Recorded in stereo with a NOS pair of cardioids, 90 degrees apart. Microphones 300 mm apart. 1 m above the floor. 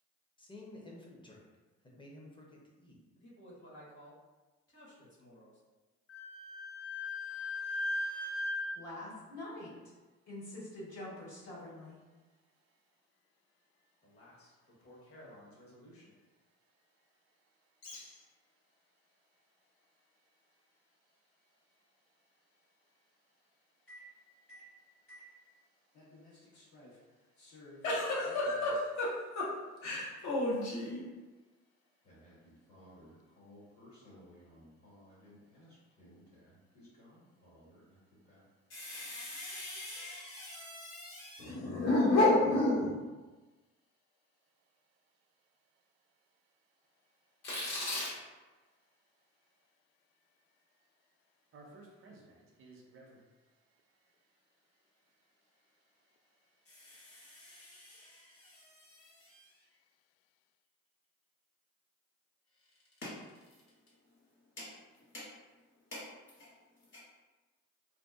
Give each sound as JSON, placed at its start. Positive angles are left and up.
{"t": 0.4, "sound": "a man speaking", "azimuth_deg": 15, "distance_m": 0.6}
{"t": 3.1, "sound": "a man speaking", "azimuth_deg": 45, "distance_m": 1.5}
{"t": 6.1, "sound": "a flute", "azimuth_deg": 35, "distance_m": 0.8}
{"t": 8.8, "sound": "a woman speaking", "azimuth_deg": 70, "distance_m": 1.4}
{"t": 14.0, "sound": "a man speaking", "azimuth_deg": 50, "distance_m": 1.2}
{"t": 17.8, "sound": "a bird", "azimuth_deg": 45, "distance_m": 0.8}
{"t": 23.9, "sound": "a microwave", "azimuth_deg": 45, "distance_m": 1.3}
{"t": 25.9, "sound": "a man speaking", "azimuth_deg": 70, "distance_m": 1.1}
{"t": 27.8, "sound": "a giggle", "azimuth_deg": 65, "distance_m": 0.8}
{"t": 32.0, "sound": "a man speaking", "azimuth_deg": 50, "distance_m": 1.4}
{"t": 38.7, "sound": "a squeak", "azimuth_deg": 55, "distance_m": 1.1}
{"t": 41.4, "sound": "a dog barking", "azimuth_deg": 60, "distance_m": 1.2}
{"t": 47.4, "sound": "tearing paper", "azimuth_deg": 60, "distance_m": 1.1}
{"t": 51.5, "sound": "a man speaking", "azimuth_deg": -45, "distance_m": 0.5}
{"t": 56.6, "sound": "a squeak", "azimuth_deg": 50, "distance_m": 0.8}
{"t": 63.0, "sound": "chopping", "azimuth_deg": 40, "distance_m": 1.5}